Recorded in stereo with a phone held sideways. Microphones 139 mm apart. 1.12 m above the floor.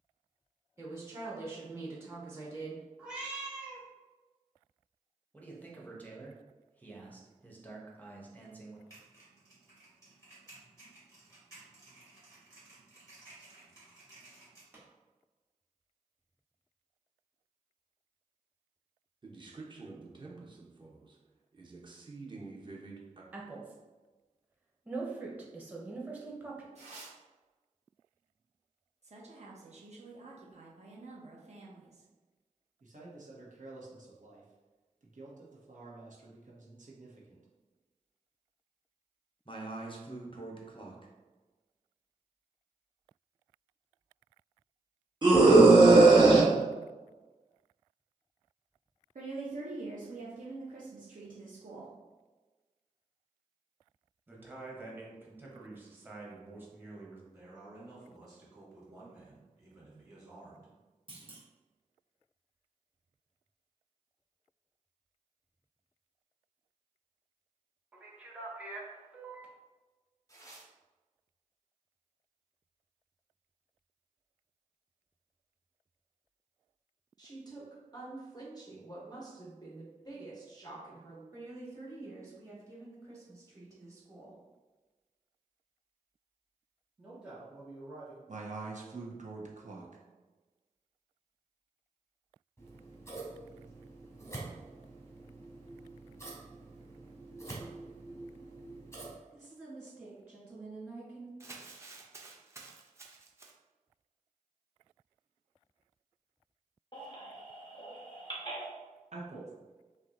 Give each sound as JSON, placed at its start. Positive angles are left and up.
{"t": 0.8, "sound": "a woman speaking", "side_deg": -20, "distance_m": 0.8}
{"t": 3.0, "sound": "a cat meowing", "side_deg": -10, "distance_m": 0.9}
{"t": 5.3, "sound": "a man speaking", "side_deg": 10, "distance_m": 0.7}
{"t": 8.9, "sound": "typing on a keyboard", "side_deg": 20, "distance_m": 1.9}
{"t": 14.7, "sound": "a pop", "side_deg": -15, "distance_m": 1.0}
{"t": 19.2, "sound": "a man speaking", "side_deg": -35, "distance_m": 0.8}
{"t": 23.3, "sound": "a woman speaking", "side_deg": -10, "distance_m": 0.9}
{"t": 26.8, "sound": "tearing paper", "side_deg": -55, "distance_m": 1.4}
{"t": 29.0, "sound": "a woman speaking", "side_deg": -55, "distance_m": 0.9}
{"t": 32.8, "sound": "a man speaking", "side_deg": -65, "distance_m": 1.0}
{"t": 39.5, "sound": "a man speaking", "side_deg": 40, "distance_m": 0.7}
{"t": 45.2, "sound": "a scream", "side_deg": -35, "distance_m": 1.1}
{"t": 49.1, "sound": "a woman speaking", "side_deg": -70, "distance_m": 0.7}
{"t": 54.3, "sound": "a man speaking", "side_deg": -15, "distance_m": 1.0}
{"t": 57.3, "sound": "a man speaking", "side_deg": -25, "distance_m": 2.0}
{"t": 61.1, "sound": "a clunk", "side_deg": -40, "distance_m": 0.9}
{"t": 67.9, "sound": "a man speaking", "side_deg": -10, "distance_m": 0.9}
{"t": 70.3, "sound": "tearing paper", "side_deg": 25, "distance_m": 0.7}
{"t": 77.2, "sound": "a woman speaking", "side_deg": 30, "distance_m": 0.9}
{"t": 81.3, "sound": "a woman speaking", "side_deg": -20, "distance_m": 1.2}
{"t": 87.0, "sound": "a man speaking", "side_deg": -5, "distance_m": 0.7}
{"t": 88.3, "sound": "a man speaking", "side_deg": -60, "distance_m": 0.7}
{"t": 92.6, "sound": "scissors", "side_deg": 20, "distance_m": 1.1}
{"t": 99.3, "sound": "a woman speaking", "side_deg": -15, "distance_m": 1.7}
{"t": 101.4, "sound": "crumpling", "side_deg": -20, "distance_m": 0.5}
{"t": 106.9, "sound": "a baby crying", "side_deg": 35, "distance_m": 0.9}
{"t": 109.1, "sound": "a woman speaking", "side_deg": -55, "distance_m": 0.7}